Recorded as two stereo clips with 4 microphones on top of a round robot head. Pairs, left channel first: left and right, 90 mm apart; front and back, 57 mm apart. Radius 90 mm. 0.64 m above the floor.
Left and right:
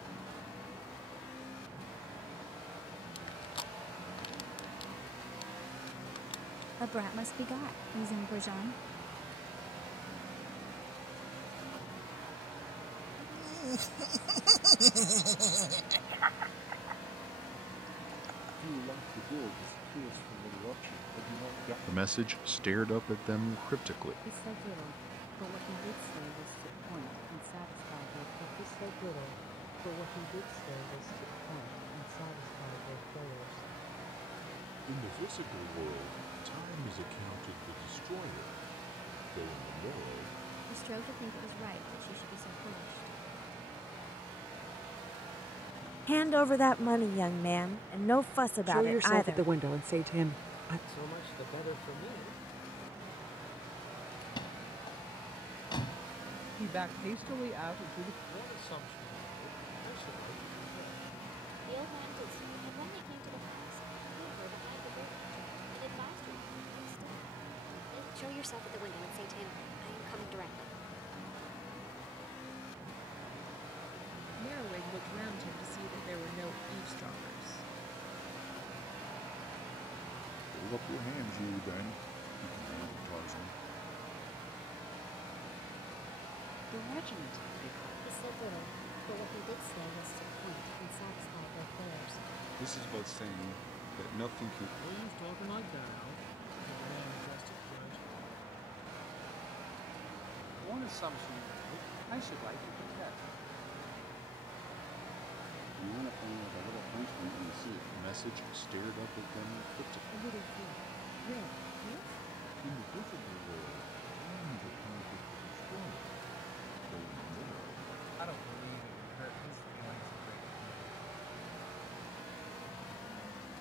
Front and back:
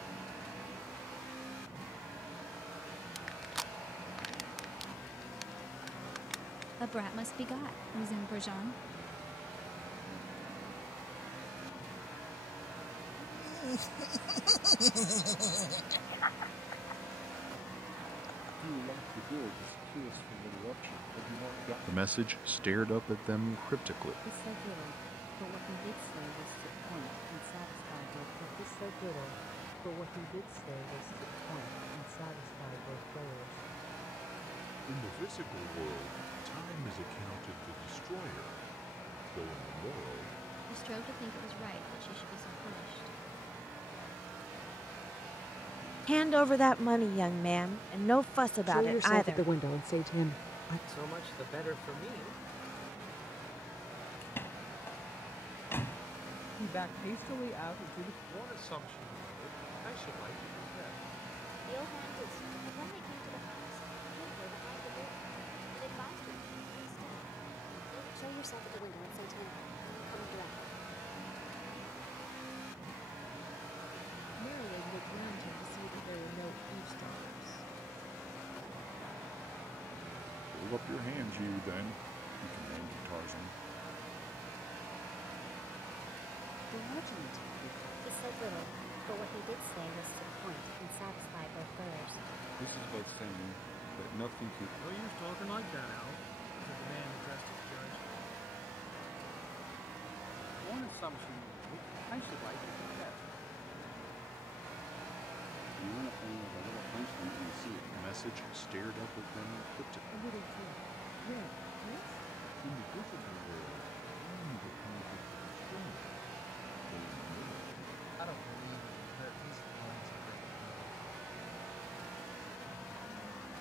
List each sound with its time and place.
3.1 s crushing: 90° left
6.8 s a woman speaking: 75° right
13.2 s laughter: 35° right
18.6 s a man speaking: 145° right
21.9 s a man speaking: 155° right
24.2 s a woman speaking: 145° right
28.6 s a woman speaking: 50° left
34.9 s a man speaking: 85° right
40.7 s a woman speaking: 60° right
46.1 s a woman speaking: 55° left
48.7 s a woman speaking: 30° right
50.9 s a man speaking: 80° left
54.2 s a door slam: 50° left
56.6 s a woman speaking: 25° right
58.3 s a man speaking: 75° left
61.7 s a woman speaking: 85° right
68.2 s a woman speaking: 5° left
74.4 s a woman speaking: 5° right
80.5 s a man speaking: 140° left
86.7 s a woman speaking: 15° left
88.0 s a woman speaking: 120° left
92.6 s a man speaking: 15° right
94.8 s a man speaking: 65° left
100.6 s a man speaking: 50° right
105.8 s a man speaking: 85° right
107.9 s a man speaking: 80° right
110.1 s a woman speaking: 20° left
112.6 s a man speaking: straight ahead
118.2 s a man speaking: 25° left